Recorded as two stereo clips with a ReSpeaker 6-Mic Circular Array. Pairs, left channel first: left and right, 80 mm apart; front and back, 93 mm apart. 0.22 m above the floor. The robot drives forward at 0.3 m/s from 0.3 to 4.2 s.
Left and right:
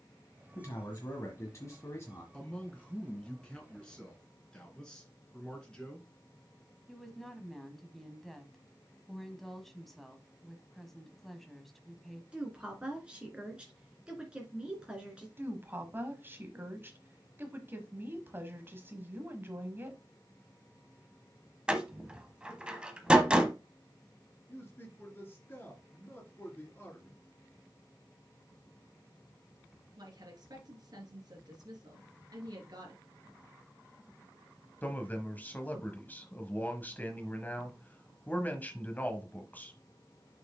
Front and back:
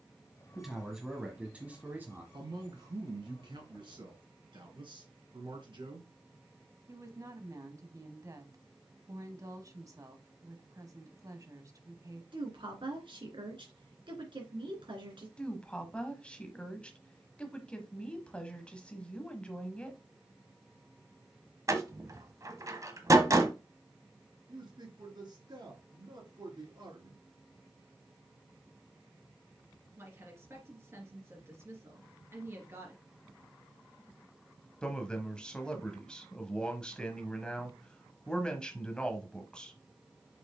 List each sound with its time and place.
0.6 s a man speaking: 90° left, 1.2 m; by 2.2 s 125° left, 1.4 m
2.3 s a man speaking: 165° left, 3 m
6.9 s a woman speaking: 175° left, 1.3 m
12.3 s a woman speaking: 165° right, 3 m
15.4 s a woman speaking: 65° right, 1.2 m
21.7 s a door slam: 160° right, 1.0 m
24.5 s a man speaking: 150° left, 3 m
30.0 s a woman speaking: 120° right, 3 m
34.8 s a man speaking: 65° left, 1.3 m